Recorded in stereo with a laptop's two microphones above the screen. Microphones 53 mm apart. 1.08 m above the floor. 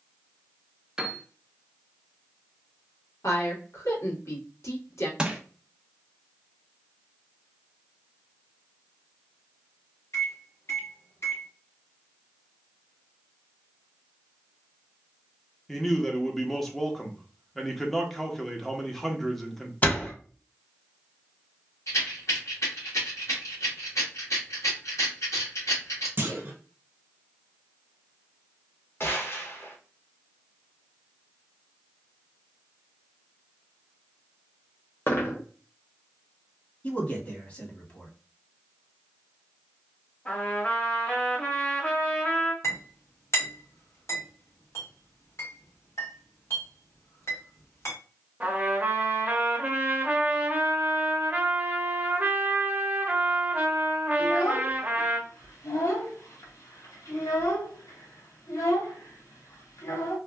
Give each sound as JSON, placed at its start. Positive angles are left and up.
{"t": 1.0, "sound": "a piano", "side_deg": -15, "distance_m": 0.8}
{"t": 3.2, "sound": "a woman speaking", "side_deg": 70, "distance_m": 1.8}
{"t": 5.2, "sound": "crushing", "side_deg": -15, "distance_m": 0.8}
{"t": 10.1, "sound": "a microwave", "side_deg": 60, "distance_m": 1.6}
{"t": 15.7, "sound": "a man speaking", "side_deg": 5, "distance_m": 1.0}
{"t": 19.8, "sound": "a door slam", "side_deg": 30, "distance_m": 1.4}
{"t": 21.9, "sound": "a rattle", "side_deg": 75, "distance_m": 1.7}
{"t": 26.2, "sound": "a clunk", "side_deg": -40, "distance_m": 1.0}
{"t": 29.0, "sound": "a gunshot", "side_deg": 50, "distance_m": 0.8}
{"t": 35.1, "sound": "a dropped coin", "side_deg": 45, "distance_m": 1.1}
{"t": 36.8, "sound": "a man speaking", "side_deg": 30, "distance_m": 1.9}
{"t": 40.2, "sound": "a trumpet", "side_deg": 30, "distance_m": 1.9}
{"t": 42.6, "sound": "a clink", "side_deg": 65, "distance_m": 1.7}
{"t": 48.4, "sound": "a trumpet", "side_deg": -35, "distance_m": 0.7}
{"t": 54.2, "sound": "a child speaking", "side_deg": 80, "distance_m": 1.3}